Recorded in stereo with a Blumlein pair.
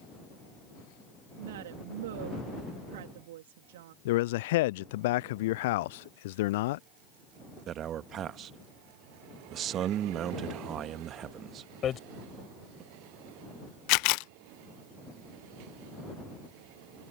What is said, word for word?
Madam Mode, cried the voice of John. There is a hedge at the back of your house, is there not? That hour passed. The sun mounted high in the heavens. But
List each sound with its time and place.
1.4 s a woman speaking: 55° right
4.0 s a man speaking: 55° left
7.7 s a man speaking: 30° right
11.8 s hammering: 25° left
13.9 s a camera shutter: 45° left